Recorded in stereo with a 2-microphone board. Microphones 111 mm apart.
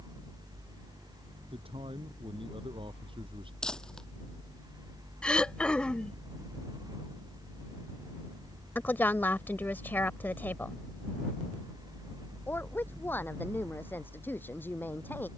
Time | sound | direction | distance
1.5 | a man speaking | 50° right (ahead or behind) | ?
3.6 | crumpling | 5° left (ahead or behind) | ?
5.2 | throat clearing | 10° left (ahead or behind) | ?
8.8 | a woman speaking | 15° left (ahead or behind) | ?
12.5 | a woman speaking | 15° left (ahead or behind) | ?